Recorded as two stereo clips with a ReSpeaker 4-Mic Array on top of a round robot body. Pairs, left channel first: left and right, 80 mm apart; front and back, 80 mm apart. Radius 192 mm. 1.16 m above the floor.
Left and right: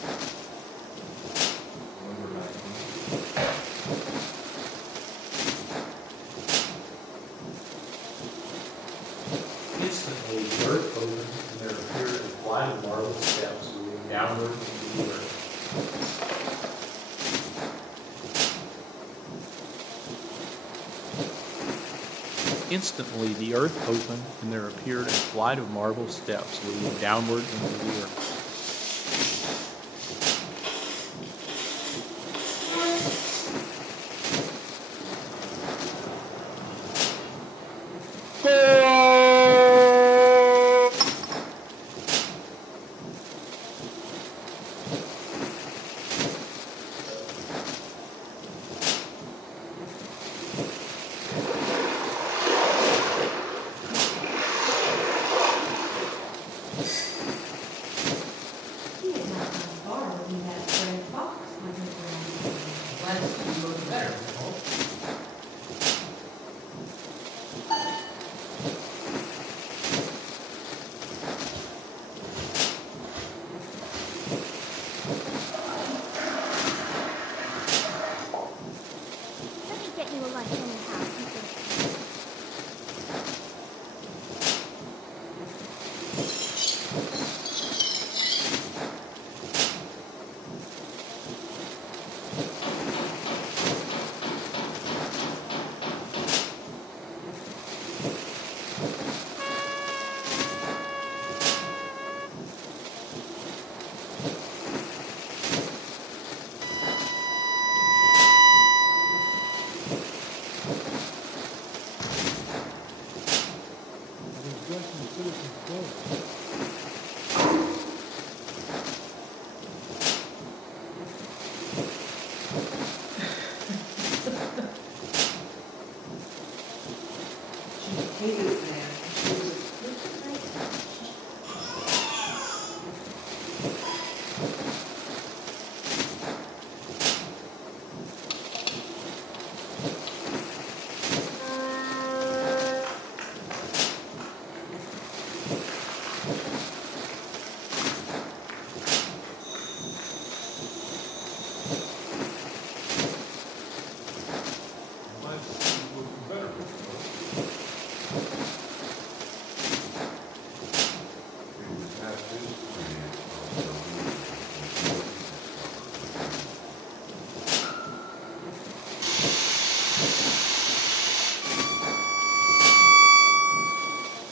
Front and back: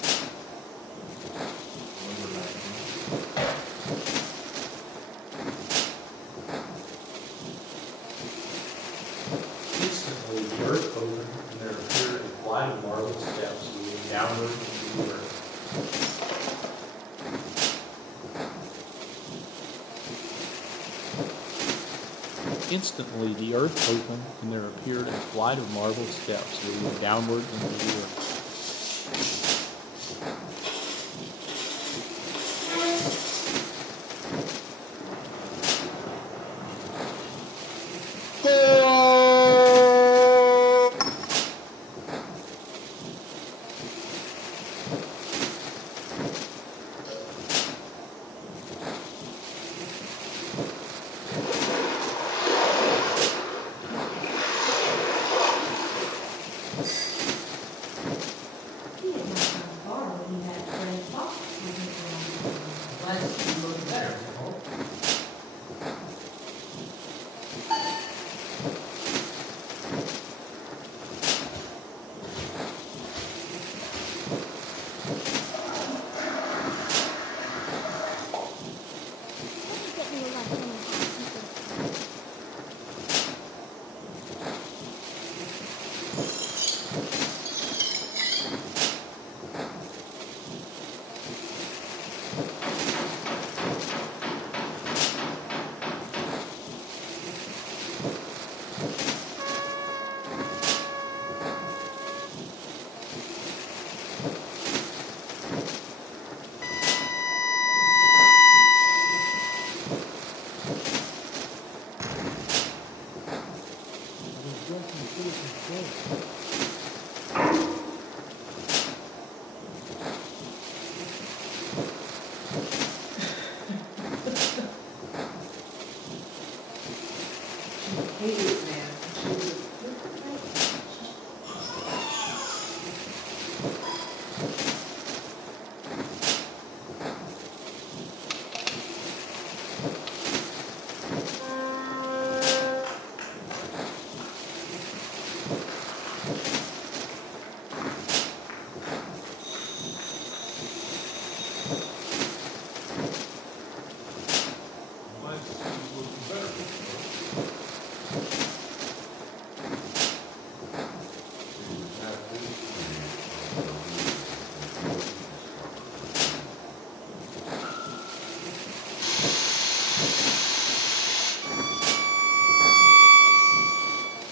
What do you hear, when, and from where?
1.9 s a man speaking: 65° left, 6 m; by 3.3 s 70° left, 4.5 m
3.4 s hammering: 30° right, 3.5 m
9.8 s a man speaking: 35° left, 6 m
16.0 s breaking glass: 15° left, 1.7 m
22.7 s a man speaking: 5° right, 0.6 m
28.2 s writing: 15° left, 4 m
32.6 s a violin: 65° left, 5 m
35.0 s running footsteps: 20° left, 4 m; by 39.4 s 90° left, 7 m
38.4 s a shout: 20° right, 1.1 m
41.0 s a clink: 55° right, 0.8 m
47.0 s a cowbell: 5° right, 6 m
51.3 s a splash: 30° right, 5 m
56.8 s a doorbell: 135° left, 4 m
59.0 s a woman speaking: 10° left, 8.5 m
62.9 s a man speaking: 20° right, 10 m
67.7 s a piano: 110° left, 8.5 m
71.5 s footsteps: 55° right, 1.7 m; by 74.9 s 5° right, 3 m
75.4 s a toilet flushing: 25° right, 6.5 m
78.3 s a pop: 60° left, 4.5 m
79.7 s a woman speaking: 15° right, 1.1 m
86.1 s cutlery clinking: 120° left, 1.0 m
92.6 s a gunshot: 80° left, 1.4 m
99.4 s a trumpet: 170° right, 0.8 m
106.6 s a violin: 60° right, 1.0 m
112.0 s an explosion: 130° left, 1.1 m
114.3 s a man speaking: 10° left, 1.0 m
117.3 s a clunk: 100° right, 0.5 m
123.1 s a giggle: 5° right, 2.5 m
127.8 s a woman speaking: 105° left, 7 m
129.8 s a woman speaking: 135° left, 6 m
131.2 s a baby crying: 10° right, 7.5 m
133.8 s a piano: 20° right, 6 m
138.3 s crushing: 90° left, 0.7 m
141.3 s a flute: 140° left, 7 m
142.8 s running footsteps: 15° right, 6.5 m; by 150.4 s 40° left, 6.5 m
149.4 s a bell: 45° right, 0.9 m
155.0 s a man speaking: 45° left, 4 m
161.6 s a man speaking: 35° right, 8 m
167.6 s a piano: 105° left, 6.5 m
169.0 s frying: 40° right, 2.5 m
171.4 s a violin: 145° right, 0.7 m